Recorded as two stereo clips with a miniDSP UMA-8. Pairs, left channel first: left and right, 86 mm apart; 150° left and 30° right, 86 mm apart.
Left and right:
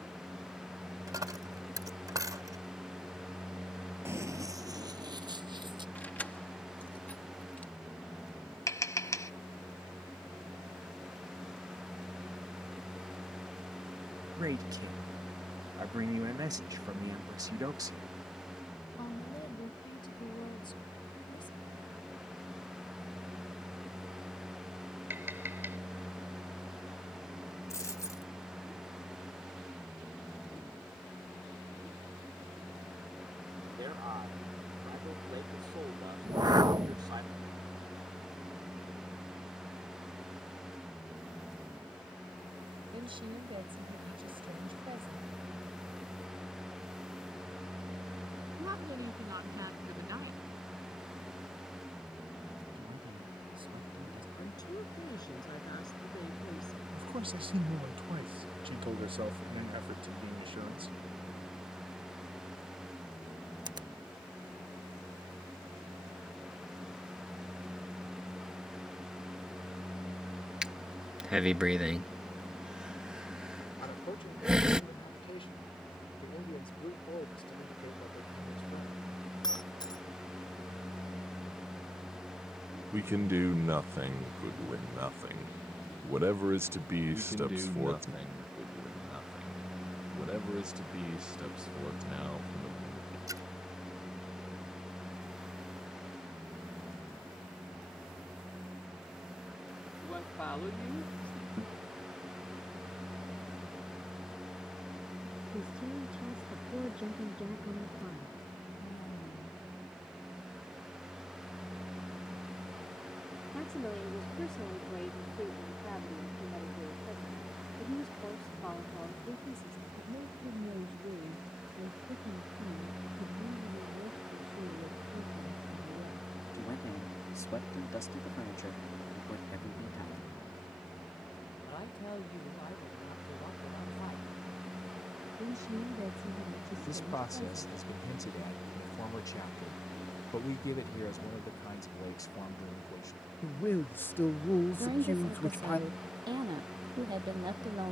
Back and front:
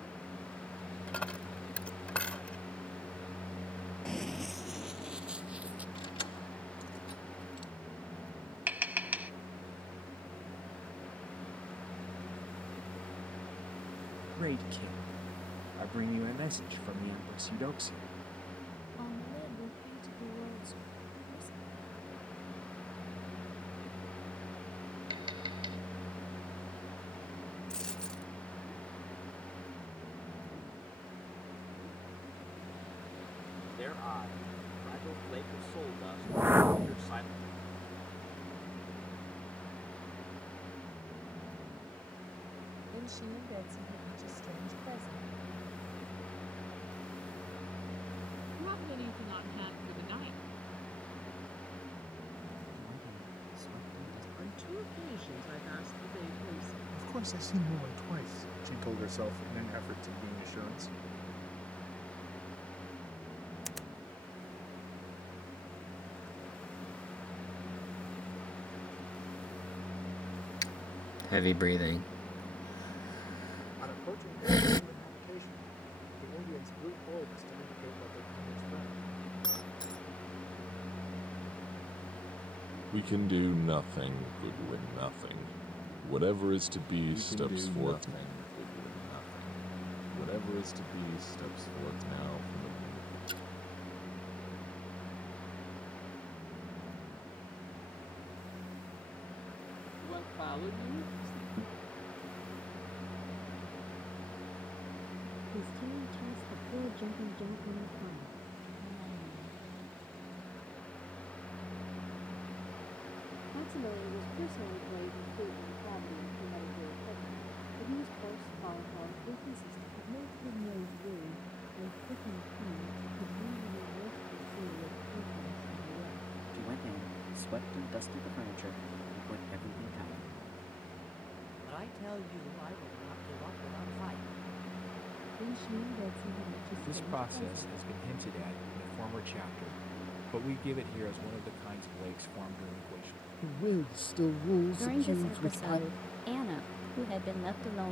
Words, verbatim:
Raid King, I bring you a message from the Empress Eudoxia. Our men will pay to the world's risk. There are Michael Flake of Folga, five. Then she and Betsy have each a strange present. You haven't anything on hand for the night. On two occasions I've asked for their place. Of course I've seen more than twice, she told herself in an effort to gain assurance. Heavy breathing. On approaching the habitation, the Indians blew orbs to indicate what their plan was. We can do nothing, Goodwin, nothing. Whatever is to be we steps forth. Nothing, Goodwin, nothing. Whatever is to be steps forth now from the wind. What followed you? His team tossed the poor jumping back on the fire. Maximilian was personally played with fate and gravity in humanitarian presence, but he was close, powerful, and consistent. It made him know ways and quicken teams to move in a work theory of person in the west. He went in, swept and dusted the furniture, and put everything out. But I tell you, I will not give up without a fight. This process has been hinted at in a former chapter, but we give it here as one of the kinds of lakes formed during the glacier. The wind still rules. During this episode, Anna, who had been left alone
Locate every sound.
1.1 s a dropped coin: 135° right
4.0 s running footsteps: 130° right; by 5.8 s 100° right
6.0 s keys jangling: 160° left
8.7 s tapping: 40° left
14.4 s a man speaking: 45° right
19.0 s a woman speaking: 120° left
25.1 s tapping: 25° right
27.7 s a dropped coin: 75° left
33.6 s a man speaking: 125° right
36.2 s a whoosh: 85° right
42.9 s a woman speaking: 75° right
48.6 s a woman speaking: 40° right
52.8 s a man speaking: 75° right
54.4 s a woman speaking: 50° left
56.9 s a man speaking: 80° right
63.6 s a finger snap: 120° right
70.6 s breathing: 170° right
73.8 s a man speaking: 95° left
79.4 s breaking glass: 125° left
82.9 s a man speaking: 25° right
87.1 s a man speaking: 170° right
93.3 s a splash: 40° right
100.0 s a woman speaking: 165° left
101.6 s a guitar: 40° right
105.5 s a woman speaking: 10° right
108.8 s a woman speaking: 65° left
113.5 s a woman speaking: 175° left
120.0 s a woman speaking: 85° right
126.5 s a man speaking: 35° left
131.7 s a man speaking: 60° left
135.4 s a woman speaking: 45° right
136.9 s a man speaking: 40° left
143.4 s a man speaking: 160° left
144.8 s a woman speaking: 115° right